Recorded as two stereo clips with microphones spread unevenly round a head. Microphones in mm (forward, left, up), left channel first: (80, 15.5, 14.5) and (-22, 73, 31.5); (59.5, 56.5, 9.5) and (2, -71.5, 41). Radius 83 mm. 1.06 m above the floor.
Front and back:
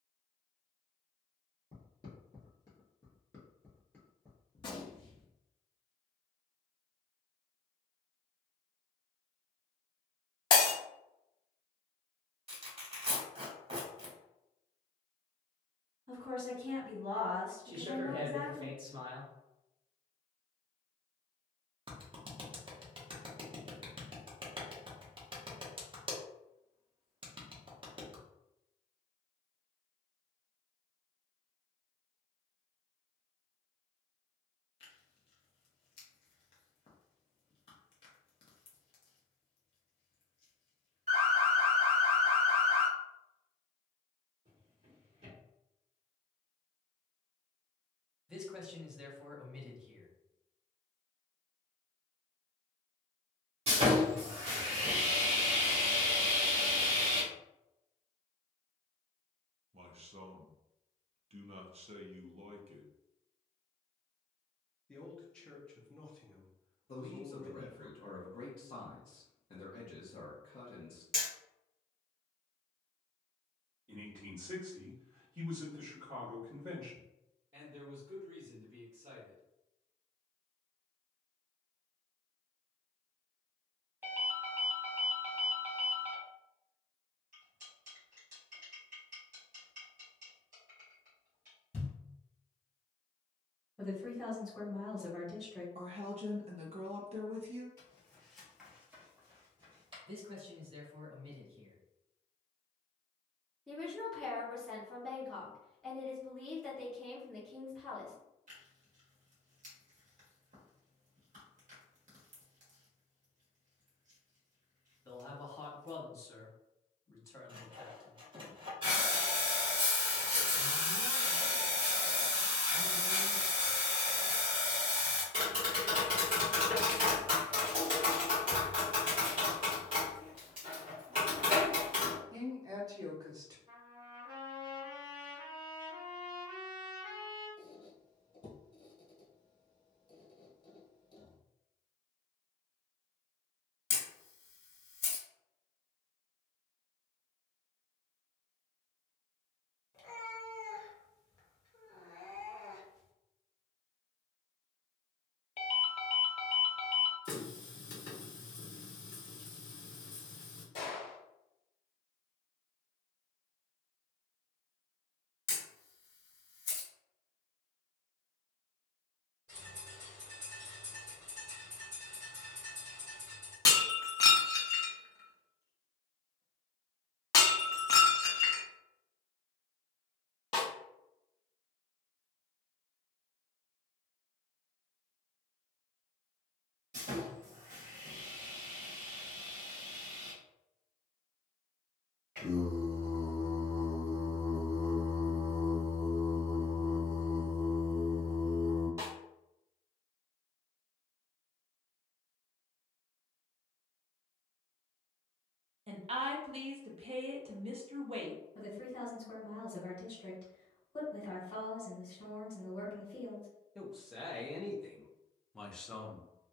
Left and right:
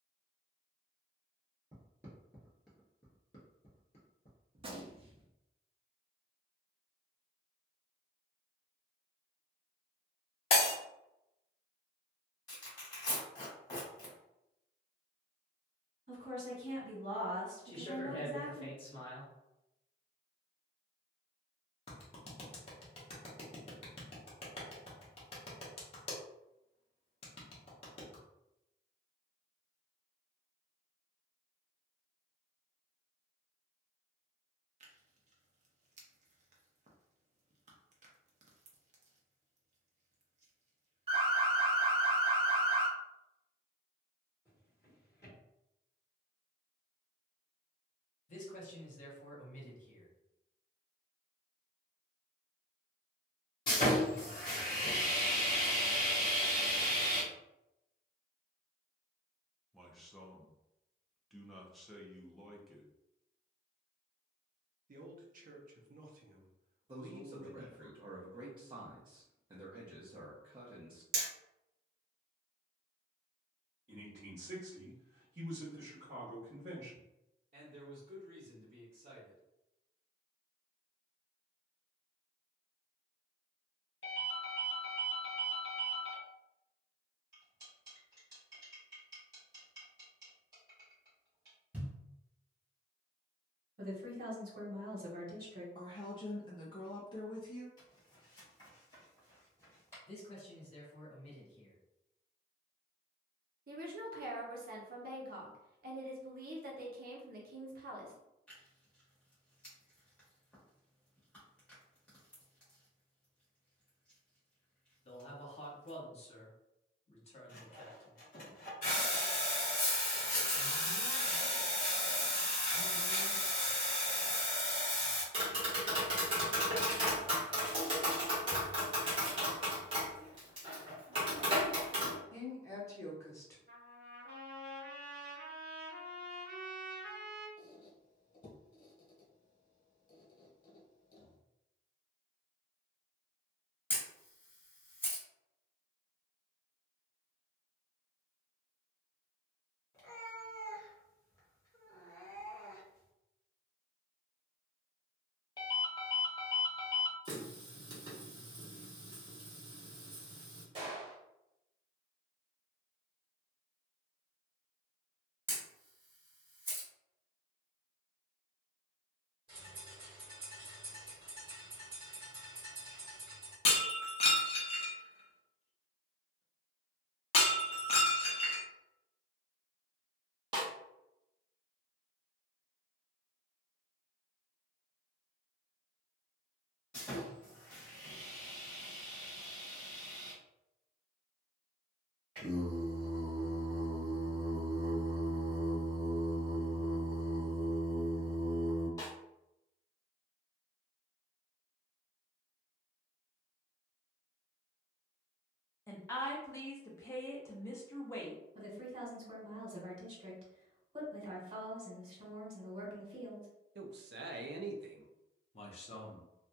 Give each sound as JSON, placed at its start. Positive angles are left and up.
{"t": 1.7, "sound": "footsteps", "azimuth_deg": -85, "distance_m": 1.3}
{"t": 4.5, "sound": "a gunshot", "azimuth_deg": -65, "distance_m": 0.8}
{"t": 10.5, "sound": "breaking glass", "azimuth_deg": 20, "distance_m": 0.9}
{"t": 12.5, "sound": "tearing paper", "azimuth_deg": 120, "distance_m": 1.5}
{"t": 16.1, "sound": "a woman speaking", "azimuth_deg": -165, "distance_m": 1.6}
{"t": 17.6, "sound": "a man speaking", "azimuth_deg": 105, "distance_m": 1.4}
{"t": 21.9, "sound": "a clap", "azimuth_deg": 105, "distance_m": 0.7}
{"t": 34.8, "sound": "tearing paper", "azimuth_deg": -75, "distance_m": 0.7}
{"t": 41.1, "sound": "an alarm", "azimuth_deg": -170, "distance_m": 1.1}
{"t": 44.5, "sound": "a drawer", "azimuth_deg": 140, "distance_m": 1.2}
{"t": 48.3, "sound": "a man speaking", "azimuth_deg": 65, "distance_m": 1.0}
{"t": 53.7, "sound": "sawing", "azimuth_deg": 130, "distance_m": 1.3}
{"t": 59.7, "sound": "a man speaking", "azimuth_deg": 145, "distance_m": 0.5}
{"t": 64.9, "sound": "a man speaking", "azimuth_deg": -105, "distance_m": 0.7}
{"t": 66.9, "sound": "a man speaking", "azimuth_deg": -55, "distance_m": 0.7}
{"t": 71.1, "sound": "hammering", "azimuth_deg": -120, "distance_m": 0.8}
{"t": 73.9, "sound": "a man speaking", "azimuth_deg": -160, "distance_m": 1.1}
{"t": 77.5, "sound": "a man speaking", "azimuth_deg": -155, "distance_m": 1.0}
{"t": 84.0, "sound": "a ringtone", "azimuth_deg": 80, "distance_m": 1.1}
{"t": 87.3, "sound": "cutlery clinking", "azimuth_deg": 180, "distance_m": 1.4}
{"t": 91.7, "sound": "a thud", "azimuth_deg": -55, "distance_m": 1.4}
{"t": 93.8, "sound": "a woman speaking", "azimuth_deg": -115, "distance_m": 1.1}
{"t": 95.8, "sound": "a woman speaking", "azimuth_deg": 120, "distance_m": 0.5}
{"t": 97.8, "sound": "footsteps", "azimuth_deg": 15, "distance_m": 1.1}
{"t": 100.1, "sound": "a man speaking", "azimuth_deg": 110, "distance_m": 1.4}
{"t": 103.7, "sound": "a woman speaking", "azimuth_deg": -110, "distance_m": 0.9}
{"t": 108.5, "sound": "tearing paper", "azimuth_deg": 145, "distance_m": 1.1}
{"t": 115.0, "sound": "a man speaking", "azimuth_deg": 30, "distance_m": 1.1}
{"t": 117.5, "sound": "sawing", "azimuth_deg": 105, "distance_m": 0.7}
{"t": 118.8, "sound": "breathing", "azimuth_deg": 115, "distance_m": 1.4}
{"t": 125.3, "sound": "tapping", "azimuth_deg": -160, "distance_m": 1.1}
{"t": 132.3, "sound": "a woman speaking", "azimuth_deg": 100, "distance_m": 0.8}
{"t": 133.7, "sound": "a trumpet", "azimuth_deg": -145, "distance_m": 0.6}
{"t": 137.6, "sound": "a squeak", "azimuth_deg": 10, "distance_m": 1.5}
{"t": 143.9, "sound": "a camera shutter", "azimuth_deg": -15, "distance_m": 1.1}
{"t": 149.9, "sound": "a cat meowing", "azimuth_deg": -5, "distance_m": 0.8}
{"t": 155.6, "sound": "a ringtone", "azimuth_deg": 0, "distance_m": 0.5}
{"t": 157.2, "sound": "a running tap", "azimuth_deg": -60, "distance_m": 1.0}
{"t": 160.8, "sound": "a gunshot", "azimuth_deg": -65, "distance_m": 1.4}
{"t": 165.5, "sound": "a camera shutter", "azimuth_deg": -45, "distance_m": 1.1}
{"t": 169.5, "sound": "a bird", "azimuth_deg": -170, "distance_m": 1.4}
{"t": 173.7, "sound": "breaking glass", "azimuth_deg": 25, "distance_m": 0.6}
{"t": 180.5, "sound": "a snare drum", "azimuth_deg": -85, "distance_m": 0.8}
{"t": 186.9, "sound": "sawing", "azimuth_deg": 145, "distance_m": 1.1}
{"t": 192.3, "sound": "singing", "azimuth_deg": -170, "distance_m": 1.5}
{"t": 199.0, "sound": "a snare drum", "azimuth_deg": 140, "distance_m": 0.6}
{"t": 205.9, "sound": "a woman speaking", "azimuth_deg": 125, "distance_m": 0.7}
{"t": 208.6, "sound": "a woman speaking", "azimuth_deg": -65, "distance_m": 1.6}
{"t": 213.8, "sound": "a man speaking", "azimuth_deg": -120, "distance_m": 0.5}
{"t": 215.5, "sound": "a man speaking", "azimuth_deg": 50, "distance_m": 0.7}